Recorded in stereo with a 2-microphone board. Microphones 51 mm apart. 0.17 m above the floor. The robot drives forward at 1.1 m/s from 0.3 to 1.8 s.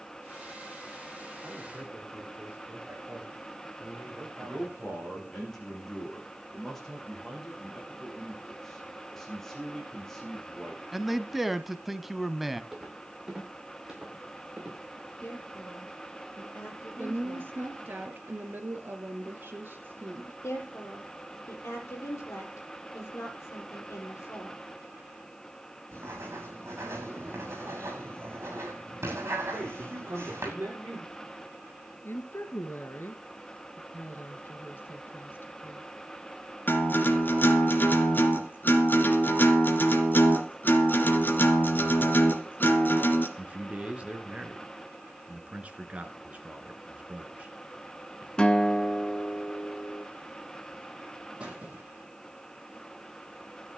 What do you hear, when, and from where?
1.4 s a man speaking: 30° right (ahead or behind), 8.5 m
4.4 s a man speaking: 5° left (ahead or behind), 8 m
10.9 s a man speaking: 5° right (ahead or behind), 1.1 m
12.7 s footsteps: 5° right (ahead or behind), 5.5 m; by 14.8 s 20° right (ahead or behind), 7.5 m
15.2 s a woman speaking: 45° left (ahead or behind), 5 m
17.0 s a woman speaking: 40° right (ahead or behind), 3 m
20.4 s a woman speaking: 65° left (ahead or behind), 7 m
25.9 s writing: 55° right (ahead or behind), 7.5 m
29.5 s a man speaking: 45° right (ahead or behind), 8.5 m
32.0 s a woman speaking: 45° left (ahead or behind), 2.5 m
36.7 s a guitar: 45° left (ahead or behind), 2.5 m
43.4 s a man speaking: 25° right (ahead or behind), 2.5 m
48.4 s a guitar: 20° left (ahead or behind), 1.4 m
51.4 s a squeak: 20° right (ahead or behind), 5.5 m